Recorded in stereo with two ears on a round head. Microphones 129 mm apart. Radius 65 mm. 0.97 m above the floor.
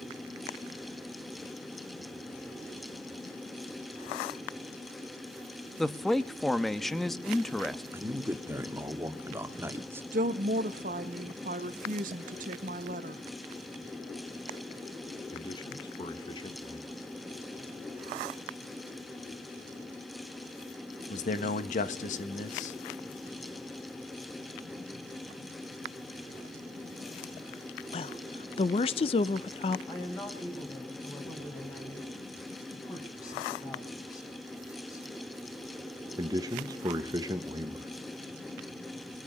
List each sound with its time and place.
5.8 s a man speaking: centre (ahead or behind), 1.1 m
7.9 s a man speaking: 15° right (ahead or behind), 1.8 m
10.1 s a woman speaking: 60° right (ahead or behind), 1.5 m
15.3 s a man speaking: 30° left (ahead or behind), 1.5 m
21.1 s a man speaking: 55° left (ahead or behind), 1.4 m
27.9 s a woman speaking: 40° left (ahead or behind), 0.7 m
29.9 s a woman speaking: 25° left (ahead or behind), 5.5 m
36.2 s a man speaking: 25° right (ahead or behind), 1.0 m